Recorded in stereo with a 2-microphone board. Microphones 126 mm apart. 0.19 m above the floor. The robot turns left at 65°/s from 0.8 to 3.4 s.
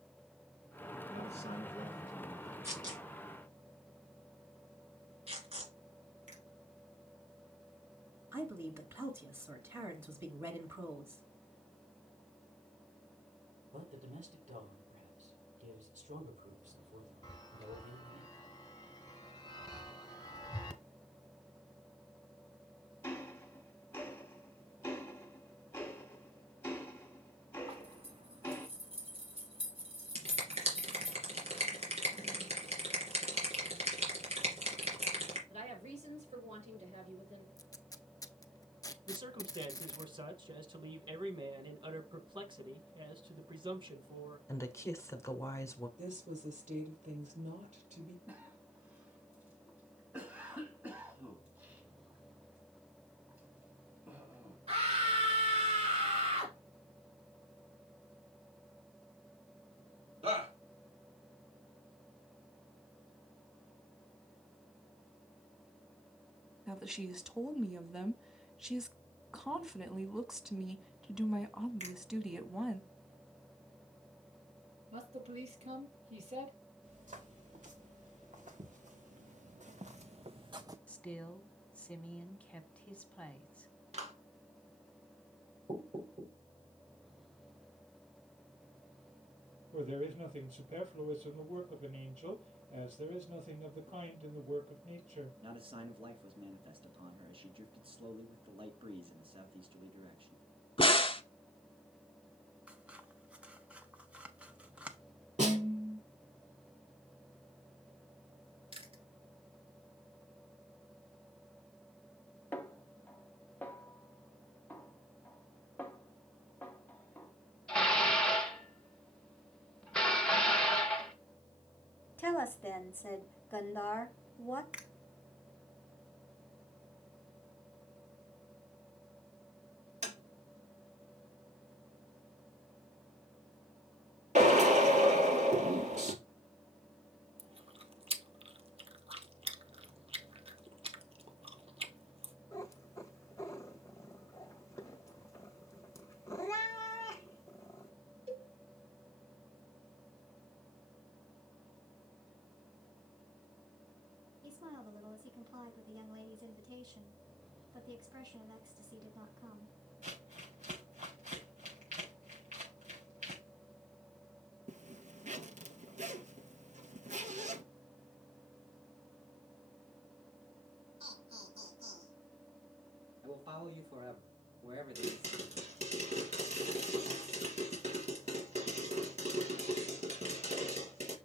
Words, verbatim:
I believed that Plautius, or Terence, was being read in prose. But the domestic dogma, perhaps, gives stronger proofs of worth lower in But I have reasons for wanting to have you within. The circumstances were such as to leave every man in utter perplexity as to the presumption for... And the kiss of the wise one. This was a state of things not to be... Now that she has told me of them, she has confidently looks to me to do my obvious duty at once. Must the police come? He said. Still, Simeon kept his place. For there is nothing superfluous in the work of an angel, as there is nothing of the kind in the work of nature. Not a sign of life was manifest upon her as she drifted slowly with the light breeze in the southeasterly direction. Tell us then, said Gundar, what? He smiled a little as he complied with the young lady's invitation, but the expression of ecstasy did not come. I will follow you forever, wherever it is.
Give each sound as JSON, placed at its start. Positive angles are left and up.
{"t": 1.1, "sound": "a man speaking", "azimuth_deg": 95, "distance_m": 1.8}
{"t": 2.6, "sound": "tearing paper", "side_deg": -20, "distance_m": 3.0}
{"t": 6.3, "sound": "a finger snap", "side_deg": -80, "distance_m": 4.0}
{"t": 8.3, "sound": "a woman speaking", "side_deg": -20, "distance_m": 2.0}
{"t": 13.7, "sound": "a man speaking", "side_deg": -75, "distance_m": 5.5}
{"t": 17.2, "sound": "a chime", "side_deg": 30, "distance_m": 1.3}
{"t": 23.0, "sound": "ticking", "side_deg": 15, "distance_m": 1.4}
{"t": 27.7, "sound": "a zipper", "side_deg": -45, "distance_m": 2.0}
{"t": 30.1, "sound": "a finger snap", "side_deg": -60, "distance_m": 3.0}
{"t": 35.5, "sound": "a woman speaking", "side_deg": -70, "distance_m": 4.5}
{"t": 37.6, "sound": "tape being pulled", "side_deg": 30, "distance_m": 0.6}
{"t": 39.1, "sound": "a man speaking", "side_deg": -40, "distance_m": 1.4}
{"t": 44.5, "sound": "a woman speaking", "side_deg": 25, "distance_m": 1.2}
{"t": 46.0, "sound": "a woman speaking", "side_deg": -75, "distance_m": 4.5}
{"t": 48.3, "sound": "a cough", "side_deg": -15, "distance_m": 1.4}
{"t": 54.7, "sound": "a scream", "side_deg": -60, "distance_m": 2.0}
{"t": 60.2, "sound": "a shout", "side_deg": -50, "distance_m": 2.5}
{"t": 66.7, "sound": "a woman speaking", "side_deg": -5, "distance_m": 1.0}
{"t": 71.8, "sound": "a finger snap", "side_deg": -65, "distance_m": 3.5}
{"t": 74.9, "sound": "a man speaking", "side_deg": -65, "distance_m": 3.5}
{"t": 76.8, "sound": "footsteps", "side_deg": -80, "distance_m": 2.5}
{"t": 80.9, "sound": "a woman speaking", "side_deg": 10, "distance_m": 1.1}
{"t": 83.9, "sound": "a clap", "side_deg": -60, "distance_m": 1.9}
{"t": 85.7, "sound": "knocking", "side_deg": -75, "distance_m": 4.5}
{"t": 89.7, "sound": "a man speaking", "side_deg": -70, "distance_m": 3.0}
{"t": 95.4, "sound": "a man speaking", "side_deg": -45, "distance_m": 1.7}
{"t": 100.8, "sound": "a crack", "side_deg": 45, "distance_m": 0.6}
{"t": 102.7, "sound": "scissors", "side_deg": -10, "distance_m": 0.9}
{"t": 105.4, "sound": "a snare drum", "side_deg": -75, "distance_m": 3.0}
{"t": 108.7, "sound": "chewing", "side_deg": -50, "distance_m": 1.4}
{"t": 112.5, "sound": "a snare drum", "side_deg": 15, "distance_m": 0.8}
{"t": 117.7, "sound": "dishes clattering", "side_deg": 5, "distance_m": 1.2}
{"t": 122.2, "sound": "a woman speaking", "side_deg": 15, "distance_m": 1.2}
{"t": 124.7, "sound": "a finger snap", "side_deg": -10, "distance_m": 1.4}
{"t": 130.0, "sound": "tapping", "side_deg": -65, "distance_m": 2.5}
{"t": 134.3, "sound": "a drill", "side_deg": -70, "distance_m": 2.0}
{"t": 137.4, "sound": "chewing", "side_deg": -50, "distance_m": 0.7}
{"t": 142.5, "sound": "a cat meowing", "side_deg": 25, "distance_m": 1.0}
{"t": 148.3, "sound": "a cowbell", "side_deg": -55, "distance_m": 1.8}
{"t": 154.4, "sound": "a woman speaking", "side_deg": -35, "distance_m": 1.5}
{"t": 160.0, "sound": "crumpling", "side_deg": -80, "distance_m": 4.5}
{"t": 164.7, "sound": "a zipper", "side_deg": -70, "distance_m": 0.6}
{"t": 171.0, "sound": "laughter", "side_deg": -50, "distance_m": 2.5}
{"t": 173.2, "sound": "a man speaking", "side_deg": -45, "distance_m": 2.0}
{"t": 174.9, "sound": "a pop", "side_deg": -65, "distance_m": 3.5}